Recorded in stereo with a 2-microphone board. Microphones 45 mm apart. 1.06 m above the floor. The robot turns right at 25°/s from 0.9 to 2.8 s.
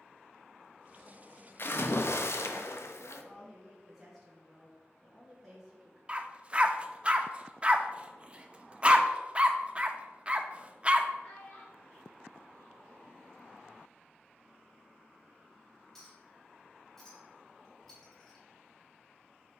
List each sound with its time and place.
1.6 s a splash: 55° left, 0.6 m; by 3.2 s 85° left, 0.6 m
3.0 s a woman speaking: centre (ahead or behind), 1.6 m
6.1 s a dog barking: 30° right (ahead or behind), 0.6 m
11.2 s a child speaking: 40° left (ahead or behind), 3 m
15.9 s a clink: 10° left (ahead or behind), 3 m